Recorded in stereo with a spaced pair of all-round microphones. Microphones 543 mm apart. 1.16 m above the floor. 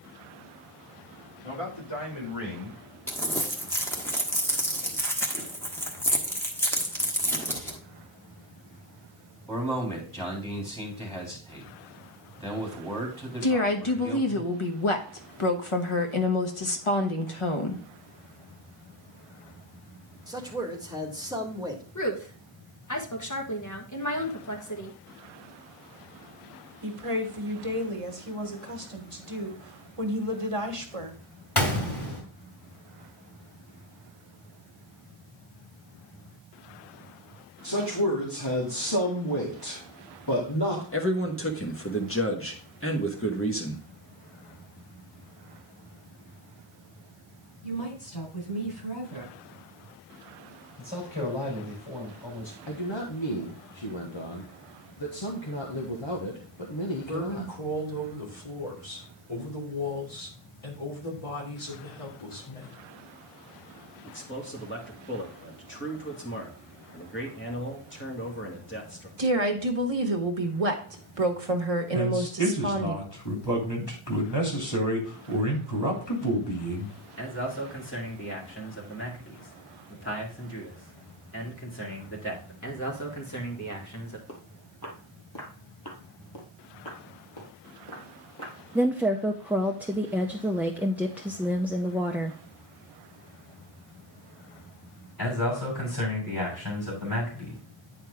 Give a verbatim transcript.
Now about the diamond ring, for a moment, John Dean seemed to hesitate. Then with word to the Dear, I do believe it will be wet, broke from her in a most desponding tone. Such words had some weight. Ruth, I spoke sharply now, in my own perplexity. He prayed for you daily, as he was accustomed to do when he lived at Eichberg. Such words had some weight, but not... Everyone took him for the judge, and with good reason. You might stop with me forever. In South Carolina, they form almost... I do not mean, she went on, that some cannot live without it, but many Vermin cannot. Crawled over the floors, over the walls, and over the bodies of the helpless men. Explosive electric bullet went true to its mark, and the great animal turned over in a death struggle. Dear, I do believe it will be wet, broke from her in Hence, a most desponding... It is not repugnant to a necessary or incorruptible being. As also concerning the actions of the Maccabees, Matthias and Judas, and concerning the dead. As also concerning the actions of... Then Fairfield crawled to the edge of the lake and dipped his limbs in the water. As also concerning the actions of the Maccabees,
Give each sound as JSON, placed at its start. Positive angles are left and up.
{"t": 1.4, "sound": "a man speaking", "side_deg": 70, "distance_m": 3.5}
{"t": 3.1, "sound": "crumpling", "side_deg": 5, "distance_m": 1.2}
{"t": 9.5, "sound": "a man speaking", "side_deg": 5, "distance_m": 3.0}
{"t": 13.4, "sound": "a woman speaking", "side_deg": 60, "distance_m": 1.2}
{"t": 20.3, "sound": "a man speaking", "side_deg": -5, "distance_m": 1.6}
{"t": 21.9, "sound": "a woman speaking", "side_deg": 30, "distance_m": 1.5}
{"t": 26.8, "sound": "a woman speaking", "side_deg": -65, "distance_m": 1.4}
{"t": 31.6, "sound": "a gunshot", "side_deg": 60, "distance_m": 2.5}
{"t": 37.6, "sound": "a man speaking", "side_deg": 50, "distance_m": 2.5}
{"t": 40.9, "sound": "a man speaking", "side_deg": 25, "distance_m": 1.3}
{"t": 47.6, "sound": "a woman speaking", "side_deg": 55, "distance_m": 4.0}
{"t": 50.8, "sound": "a man speaking", "side_deg": 65, "distance_m": 3.5}
{"t": 52.7, "sound": "a man speaking", "side_deg": 50, "distance_m": 1.2}
{"t": 57.1, "sound": "a woman speaking", "side_deg": 90, "distance_m": 2.5}
{"t": 64.0, "sound": "a man speaking", "side_deg": 20, "distance_m": 2.0}
{"t": 69.2, "sound": "a woman speaking", "side_deg": -80, "distance_m": 1.1}
{"t": 72.0, "sound": "a man speaking", "side_deg": 50, "distance_m": 3.0}
{"t": 77.2, "sound": "a man speaking", "side_deg": 20, "distance_m": 2.0}
{"t": 82.6, "sound": "a man speaking", "side_deg": 30, "distance_m": 1.9}
{"t": 84.3, "sound": "footsteps", "side_deg": 25, "distance_m": 2.0}
{"t": 88.8, "sound": "a woman speaking", "side_deg": -5, "distance_m": 0.6}
{"t": 95.2, "sound": "a man speaking", "side_deg": 45, "distance_m": 3.0}